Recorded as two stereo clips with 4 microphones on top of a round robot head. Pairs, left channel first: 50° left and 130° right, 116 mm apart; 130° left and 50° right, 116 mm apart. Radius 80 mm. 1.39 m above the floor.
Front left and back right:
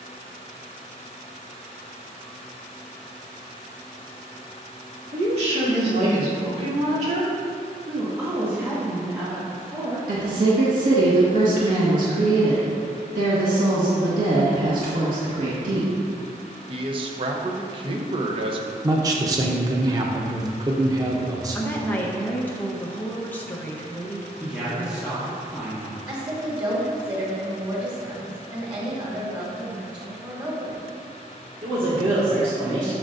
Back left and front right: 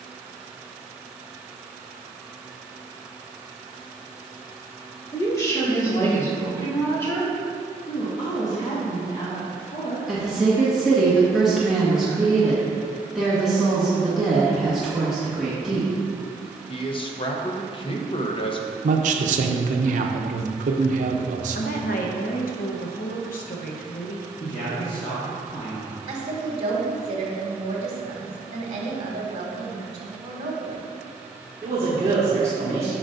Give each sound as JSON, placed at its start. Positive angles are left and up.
{"t": 5.1, "sound": "a woman speaking", "azimuth_deg": -165, "distance_m": 1.9}
{"t": 7.9, "sound": "a woman speaking", "azimuth_deg": 155, "distance_m": 1.3}
{"t": 10.1, "sound": "a woman speaking", "azimuth_deg": -135, "distance_m": 1.5}
{"t": 16.7, "sound": "a man speaking", "azimuth_deg": 180, "distance_m": 0.8}
{"t": 18.8, "sound": "a man speaking", "azimuth_deg": -70, "distance_m": 0.7}
{"t": 21.6, "sound": "a woman speaking", "azimuth_deg": 125, "distance_m": 0.9}
{"t": 24.4, "sound": "a man speaking", "azimuth_deg": 145, "distance_m": 1.7}
{"t": 26.1, "sound": "a woman speaking", "azimuth_deg": -80, "distance_m": 2.0}
{"t": 31.6, "sound": "a man speaking", "azimuth_deg": -110, "distance_m": 1.9}